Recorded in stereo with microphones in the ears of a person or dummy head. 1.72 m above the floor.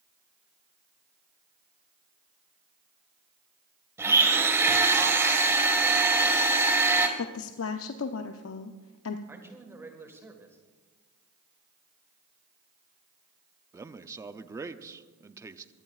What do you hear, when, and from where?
4.0 s a blender: 20° right (ahead or behind), 1.8 m
7.2 s a woman speaking: 75° left (ahead or behind), 0.6 m
9.3 s a man speaking: 5° right (ahead or behind), 1.7 m
13.7 s a man speaking: 20° right (ahead or behind), 0.6 m